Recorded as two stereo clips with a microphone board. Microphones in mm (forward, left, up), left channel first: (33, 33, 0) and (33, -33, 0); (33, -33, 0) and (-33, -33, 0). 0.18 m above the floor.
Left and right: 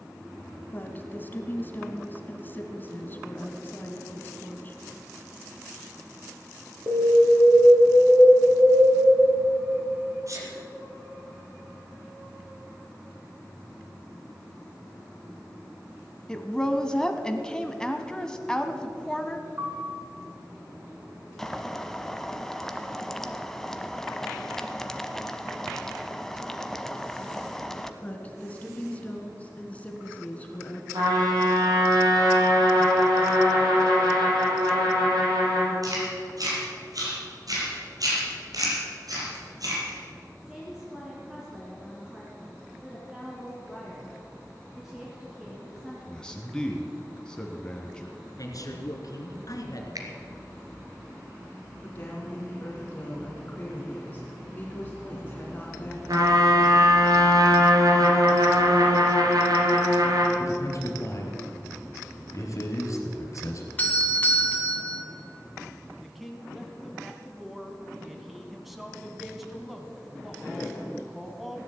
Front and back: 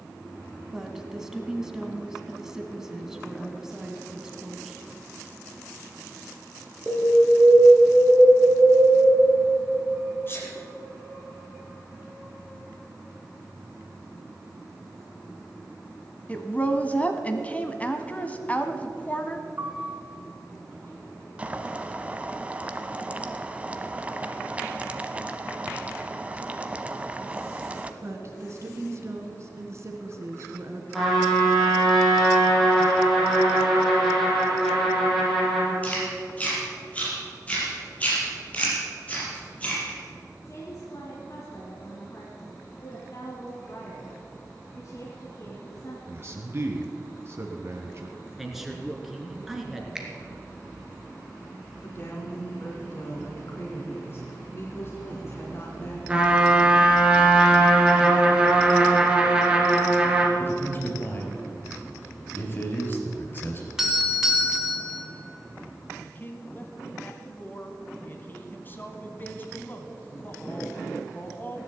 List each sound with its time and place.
0.7 s a woman speaking: 105° left, 1.5 m
6.9 s an alarm: 115° right, 5 m
10.3 s a sneeze: 55° right, 5.5 m
16.3 s a woman speaking: 20° left, 1.1 m
19.6 s a piano: 130° right, 2.5 m
21.4 s boiling: 160° left, 0.8 m
28.0 s a woman speaking: 155° left, 2 m
30.9 s a trumpet: 90° right, 4.5 m
35.8 s chewing: 70° right, 5 m
40.5 s a woman speaking: 10° right, 2.5 m
46.1 s a man speaking: 160° left, 1.3 m
48.4 s a man speaking: 95° left, 2.5 m
50.0 s a finger snap: 100° right, 2.5 m
51.8 s a woman speaking: 30° left, 2.5 m
56.1 s a trumpet: 105° right, 2.0 m
60.4 s a man speaking: 55° left, 3 m
63.8 s a doorbell: 105° left, 2 m
66.0 s a man speaking: 5° right, 1.9 m